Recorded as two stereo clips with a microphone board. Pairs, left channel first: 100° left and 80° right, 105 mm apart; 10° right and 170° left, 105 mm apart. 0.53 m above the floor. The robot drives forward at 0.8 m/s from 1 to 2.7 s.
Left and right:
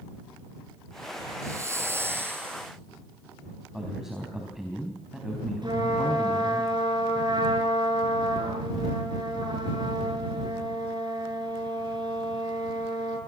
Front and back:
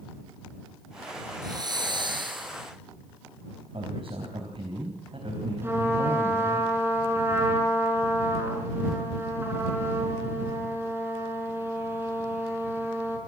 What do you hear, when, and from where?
1.4 s a hiss: 140° right, 2.5 m; by 2.7 s 150° right, 3.5 m
3.7 s a man speaking: 165° right, 4 m
5.6 s a trumpet: 125° right, 6 m